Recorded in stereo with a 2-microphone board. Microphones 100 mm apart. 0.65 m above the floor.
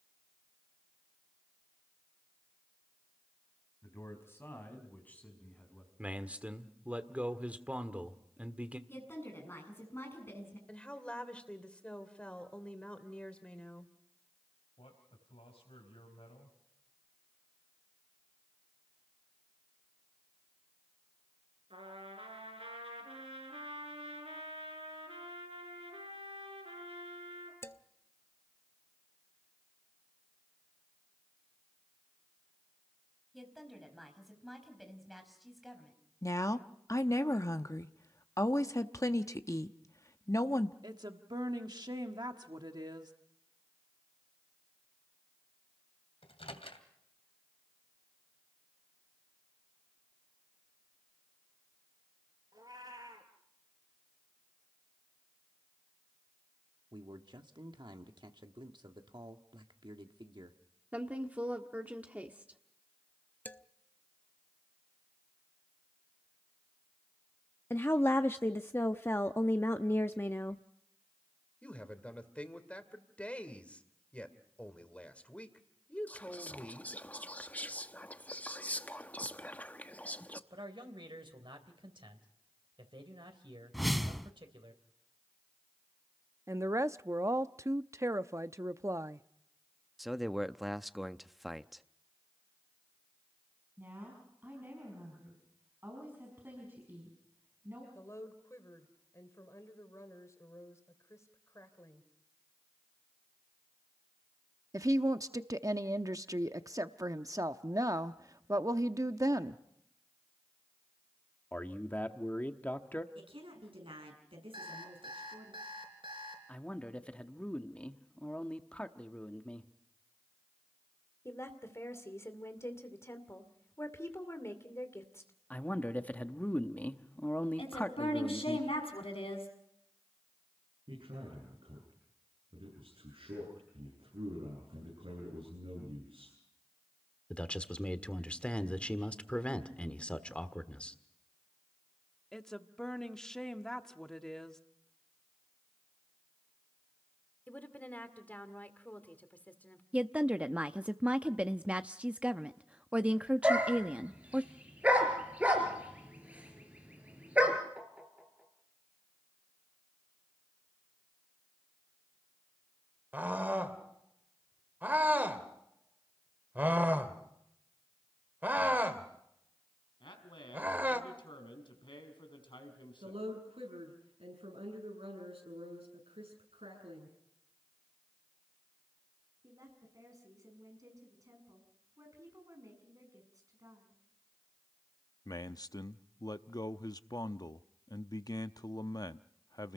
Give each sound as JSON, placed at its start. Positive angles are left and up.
{"t": 3.8, "sound": "a man speaking", "side_deg": 30, "distance_m": 4.5}
{"t": 6.0, "sound": "a man speaking", "side_deg": -15, "distance_m": 1.6}
{"t": 8.9, "sound": "a woman speaking", "side_deg": 25, "distance_m": 7.5}
{"t": 10.7, "sound": "a woman speaking", "side_deg": 10, "distance_m": 2.5}
{"t": 14.8, "sound": "a man speaking", "side_deg": 80, "distance_m": 5.0}
{"t": 21.7, "sound": "a trumpet", "side_deg": -85, "distance_m": 6.0}
{"t": 27.6, "sound": "a man speaking", "side_deg": 25, "distance_m": 0.8}
{"t": 33.3, "sound": "a woman speaking", "side_deg": 0, "distance_m": 4.5}
{"t": 36.2, "sound": "a woman speaking", "side_deg": 35, "distance_m": 0.9}
{"t": 40.8, "sound": "a woman speaking", "side_deg": -45, "distance_m": 1.5}
{"t": 46.2, "sound": "a microwave", "side_deg": 75, "distance_m": 2.5}
{"t": 52.5, "sound": "a cat meowing", "side_deg": -40, "distance_m": 3.5}
{"t": 56.9, "sound": "a man speaking", "side_deg": -50, "distance_m": 1.6}
{"t": 60.9, "sound": "a woman speaking", "side_deg": -15, "distance_m": 1.3}
{"t": 63.5, "sound": "a man speaking", "side_deg": 20, "distance_m": 0.8}
{"t": 67.7, "sound": "a woman speaking", "side_deg": 25, "distance_m": 0.6}
{"t": 71.6, "sound": "a man speaking", "side_deg": 15, "distance_m": 2.0}
{"t": 76.1, "sound": "whispering", "side_deg": 15, "distance_m": 1.0}
{"t": 80.5, "sound": "a man speaking", "side_deg": -55, "distance_m": 3.0}
{"t": 83.7, "sound": "a whoosh", "side_deg": 0, "distance_m": 0.7}
{"t": 86.5, "sound": "a woman speaking", "side_deg": -30, "distance_m": 0.6}
{"t": 90.0, "sound": "a man speaking", "side_deg": 0, "distance_m": 0.6}
{"t": 93.8, "sound": "a woman speaking", "side_deg": -20, "distance_m": 6.0}
{"t": 98.0, "sound": "a woman speaking", "side_deg": 30, "distance_m": 3.0}
{"t": 104.7, "sound": "a woman speaking", "side_deg": -35, "distance_m": 0.7}
{"t": 111.5, "sound": "a man speaking", "side_deg": 20, "distance_m": 1.4}
{"t": 113.2, "sound": "a woman speaking", "side_deg": -65, "distance_m": 6.5}
{"t": 114.5, "sound": "an alarm clock", "side_deg": -60, "distance_m": 4.5}
{"t": 116.5, "sound": "a man speaking", "side_deg": 15, "distance_m": 1.2}
{"t": 121.2, "sound": "a woman speaking", "side_deg": 25, "distance_m": 2.5}
{"t": 125.5, "sound": "a man speaking", "side_deg": 15, "distance_m": 1.1}
{"t": 127.6, "sound": "a woman speaking", "side_deg": 70, "distance_m": 6.5}
{"t": 130.9, "sound": "a man speaking", "side_deg": -65, "distance_m": 10.0}
{"t": 137.3, "sound": "a man speaking", "side_deg": 15, "distance_m": 1.5}
{"t": 142.3, "sound": "a woman speaking", "side_deg": 5, "distance_m": 1.3}
{"t": 147.5, "sound": "a woman speaking", "side_deg": 20, "distance_m": 2.5}
{"t": 149.9, "sound": "a woman speaking", "side_deg": -10, "distance_m": 0.5}
{"t": 153.4, "sound": "a dog barking", "side_deg": -15, "distance_m": 4.0}
{"t": 157.8, "sound": "tapping", "side_deg": -10, "distance_m": 3.0}
{"t": 163.1, "sound": "a scream", "side_deg": -20, "distance_m": 2.5}
{"t": 170.0, "sound": "a man speaking", "side_deg": 55, "distance_m": 4.5}
{"t": 173.0, "sound": "a woman speaking", "side_deg": -80, "distance_m": 8.0}
{"t": 179.4, "sound": "a woman speaking", "side_deg": -35, "distance_m": 6.5}
{"t": 185.2, "sound": "a man speaking", "side_deg": 40, "distance_m": 0.6}